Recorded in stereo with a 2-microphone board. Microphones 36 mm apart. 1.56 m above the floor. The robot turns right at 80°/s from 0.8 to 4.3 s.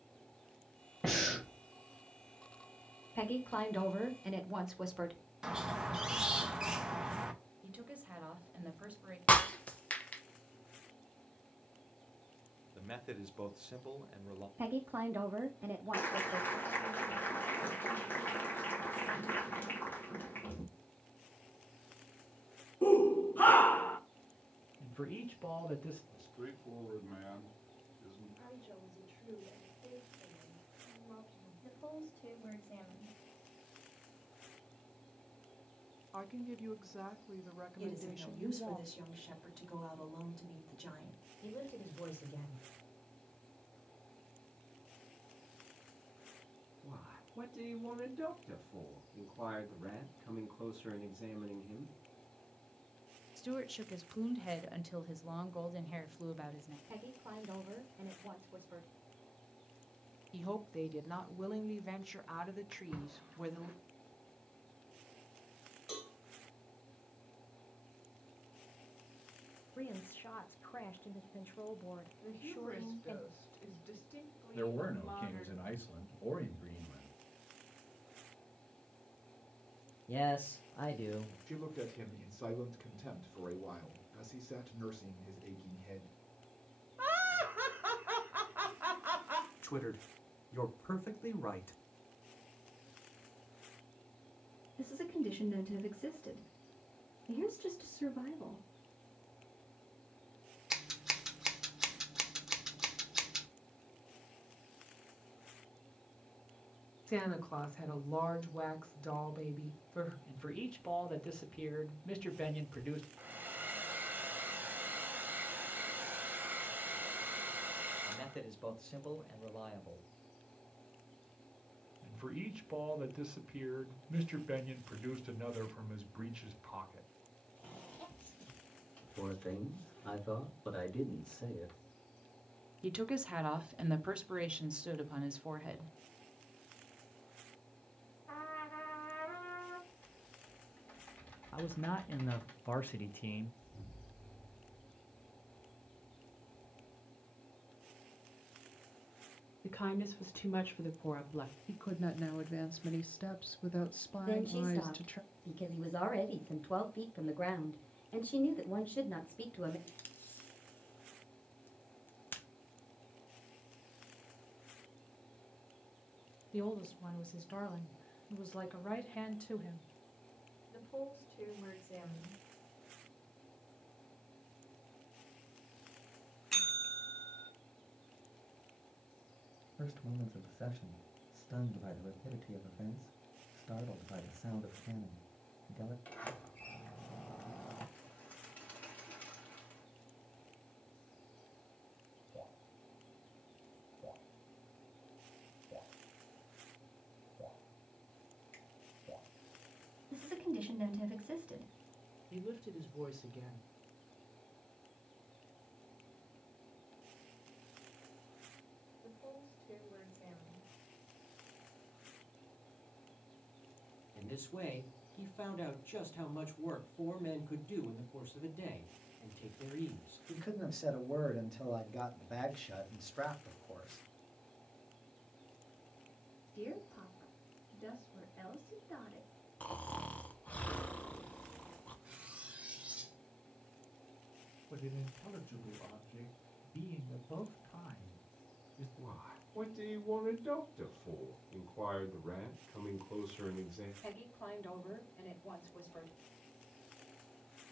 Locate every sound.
1.0 s breathing: 10° left (ahead or behind), 1.5 m; by 1.5 s 10° right (ahead or behind), 1.5 m
3.1 s a woman speaking: 105° left, 0.9 m; by 5.2 s 165° right, 0.9 m
5.4 s a squeak: 20° right (ahead or behind), 0.6 m
7.6 s a woman speaking: 40° right (ahead or behind), 1.1 m
9.3 s breaking glass: 40° left (ahead or behind), 0.7 m
12.8 s a man speaking: 20° right (ahead or behind), 0.8 m
14.6 s a woman speaking: 65° right (ahead or behind), 0.6 m
15.9 s a clap: 65° left (ahead or behind), 1.3 m
22.8 s a shout: 55° left (ahead or behind), 0.5 m
24.8 s a man speaking: 45° left (ahead or behind), 0.9 m
26.1 s a man speaking: 15° left (ahead or behind), 1.6 m
28.4 s a woman speaking: 10° left (ahead or behind), 2.5 m
31.6 s a woman speaking: 65° left (ahead or behind), 1.7 m
36.1 s a woman speaking: 5° right (ahead or behind), 0.6 m
37.8 s a woman speaking: 15° left (ahead or behind), 2.5 m
41.4 s a man speaking: 70° left (ahead or behind), 1.6 m
46.8 s a man speaking: 10° right (ahead or behind), 1.8 m
53.4 s a woman speaking: centre (ahead or behind), 0.5 m
56.9 s a woman speaking: 65° right (ahead or behind), 0.8 m
60.3 s a woman speaking: centre (ahead or behind), 0.6 m
62.7 s a splash: 40° right (ahead or behind), 0.9 m
65.9 s a cowbell: 5° left (ahead or behind), 2.5 m
69.8 s a woman speaking: 70° left (ahead or behind), 0.7 m
72.2 s a woman speaking: 65° left (ahead or behind), 2 m
74.5 s a man speaking: 65° left (ahead or behind), 1.1 m
80.1 s a man speaking: 60° left (ahead or behind), 0.6 m
81.5 s a man speaking: 10° left (ahead or behind), 0.9 m
87.0 s laughter: 65° right (ahead or behind), 1.2 m
89.6 s a man speaking: 80° left, 0.9 m
94.8 s a woman speaking: 45° left (ahead or behind), 2 m
100.7 s scissors: 10° right (ahead or behind), 0.9 m
107.1 s a woman speaking: 25° left (ahead or behind), 1.2 m
110.3 s a man speaking: 25° left (ahead or behind), 1.1 m
113.2 s a hair dryer: 55° right (ahead or behind), 0.9 m
118.1 s a man speaking: 15° left (ahead or behind), 1.1 m
122.0 s a man speaking: 20° right (ahead or behind), 1.1 m
127.5 s footsteps: 40° left (ahead or behind), 2.5 m; by 130.1 s 35° left (ahead or behind), 1.8 m
129.1 s a man speaking: 25° left (ahead or behind), 1.6 m
132.8 s a woman speaking: 25° right (ahead or behind), 0.8 m
138.3 s a trumpet: 75° left (ahead or behind), 1.3 m
139.9 s typing on a keyboard: 55° left (ahead or behind), 1.7 m
141.5 s a man speaking: 65° left (ahead or behind), 0.6 m
143.6 s an explosion: 25° left (ahead or behind), 2.5 m
149.6 s a woman speaking: 80° left, 0.8 m
151.7 s a woman speaking: 40° left (ahead or behind), 0.5 m
154.2 s a woman speaking: 45° left (ahead or behind), 1.0 m
159.9 s tape being pulled: 65° left (ahead or behind), 0.6 m
166.5 s a woman speaking: 30° left (ahead or behind), 1.1 m
170.7 s a woman speaking: 65° left (ahead or behind), 2.0 m
176.5 s a bell: 10° left (ahead or behind), 1.2 m
179.8 s a man speaking: 10° left (ahead or behind), 1.1 m
186.1 s a sliding door: 45° left (ahead or behind), 1.9 m
187.9 s a bird: 45° left (ahead or behind), 2 m
192.3 s dripping: 5° left (ahead or behind), 2.5 m
198.5 s a finger snap: 60° left (ahead or behind), 1.9 m
200.1 s a woman speaking: 35° right (ahead or behind), 1.1 m
202.3 s a man speaking: 15° right (ahead or behind), 0.8 m
209.0 s a woman speaking: 50° left (ahead or behind), 3 m
214.1 s a man speaking: 75° left (ahead or behind), 1.7 m
220.3 s a man speaking: 10° left (ahead or behind), 1.3 m
226.5 s a woman speaking: 75° left (ahead or behind), 1.8 m
229.6 s snoring: 45° left (ahead or behind), 0.6 m
232.1 s cutlery clinking: 30° right (ahead or behind), 0.8 m
234.7 s a man speaking: 65° left (ahead or behind), 1.3 m
239.0 s a man speaking: centre (ahead or behind), 1.5 m
244.0 s a woman speaking: 55° left (ahead or behind), 2.5 m